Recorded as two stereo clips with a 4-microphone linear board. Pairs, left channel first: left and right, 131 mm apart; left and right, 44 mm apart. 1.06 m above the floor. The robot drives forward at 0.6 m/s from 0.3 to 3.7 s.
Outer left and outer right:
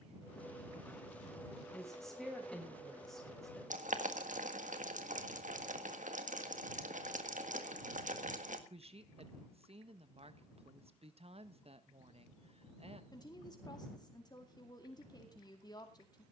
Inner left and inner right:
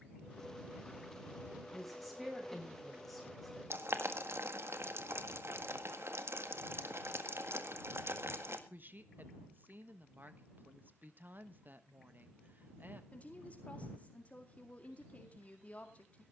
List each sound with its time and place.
1.7 s a woman speaking: 5° left (ahead or behind), 7 m
3.7 s boiling: 75° right (ahead or behind), 1.7 m
8.7 s a woman speaking: 50° right (ahead or behind), 1.4 m
13.1 s a woman speaking: 30° left (ahead or behind), 2.5 m